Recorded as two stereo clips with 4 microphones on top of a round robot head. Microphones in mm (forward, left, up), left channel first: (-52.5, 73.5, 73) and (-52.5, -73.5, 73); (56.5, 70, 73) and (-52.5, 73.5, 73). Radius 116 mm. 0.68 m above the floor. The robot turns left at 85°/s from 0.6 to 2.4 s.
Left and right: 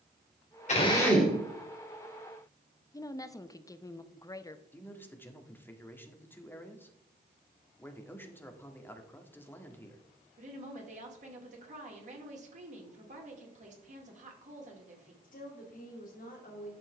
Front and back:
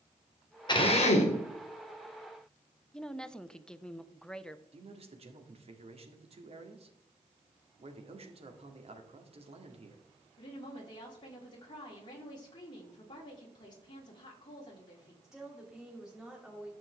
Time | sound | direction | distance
0.7 | a drill | 45° left | 1.8 m
2.9 | a woman speaking | 75° left | 0.7 m
4.7 | a man speaking | 165° left | 1.7 m
10.4 | a woman speaking | 55° right | 2.5 m
15.2 | a woman speaking | 95° left | 2.5 m